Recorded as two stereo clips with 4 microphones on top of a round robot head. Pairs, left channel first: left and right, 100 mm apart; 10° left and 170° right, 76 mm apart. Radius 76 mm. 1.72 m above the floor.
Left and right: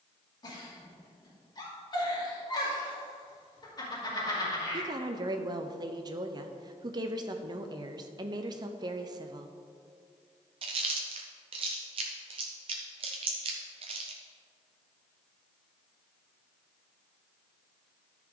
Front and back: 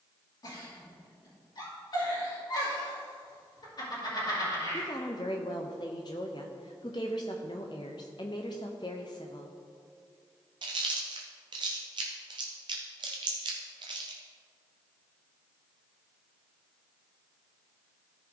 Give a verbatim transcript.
He got on very well with Lady Julia, who gave herself no airs, and made herself very civil.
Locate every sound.
0.4 s a giggle: 40° left, 3 m
4.7 s a woman speaking: 40° right, 0.6 m
10.6 s chewing: 130° right, 0.7 m